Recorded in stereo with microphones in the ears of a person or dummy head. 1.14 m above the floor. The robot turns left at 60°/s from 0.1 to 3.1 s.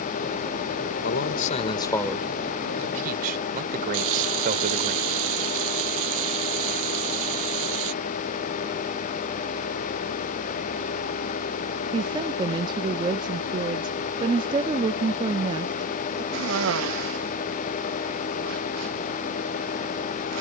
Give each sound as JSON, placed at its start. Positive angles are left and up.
{"t": 1.0, "sound": "a man speaking", "azimuth_deg": 70}
{"t": 3.9, "sound": "frying", "side_deg": -70}
{"t": 11.9, "sound": "a woman speaking", "side_deg": -30}
{"t": 16.3, "sound": "a cough", "side_deg": -70}